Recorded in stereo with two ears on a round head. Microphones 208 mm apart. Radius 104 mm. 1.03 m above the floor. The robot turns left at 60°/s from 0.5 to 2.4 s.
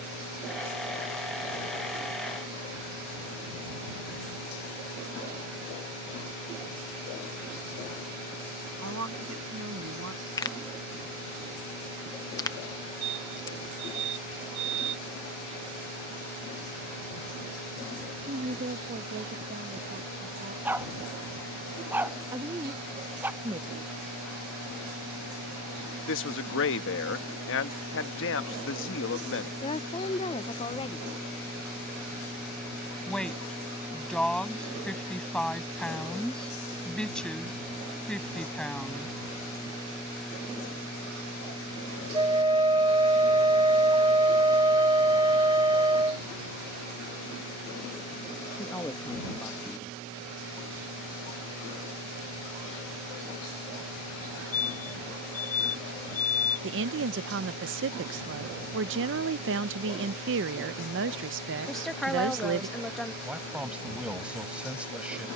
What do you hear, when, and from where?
8.8 s a woman speaking: 65° right (ahead or behind)
10.4 s a pop: 15° left (ahead or behind)
12.7 s a fire alarm: 75° right (ahead or behind)
18.3 s a woman speaking: 40° right (ahead or behind)
20.6 s a dog barking: 10° right (ahead or behind)
22.3 s a woman speaking: 15° right (ahead or behind)
26.1 s a man speaking: 55° left (ahead or behind)
29.6 s a woman speaking: 25° left (ahead or behind)
33.1 s a woman speaking: 5° left (ahead or behind)
42.1 s a flute: 20° right (ahead or behind)
48.6 s a man speaking: 10° left (ahead or behind)
54.2 s a fire alarm: 35° left (ahead or behind)
56.6 s a woman speaking: 55° right (ahead or behind)
61.7 s a woman speaking: centre (ahead or behind)
63.2 s a man speaking: 5° right (ahead or behind)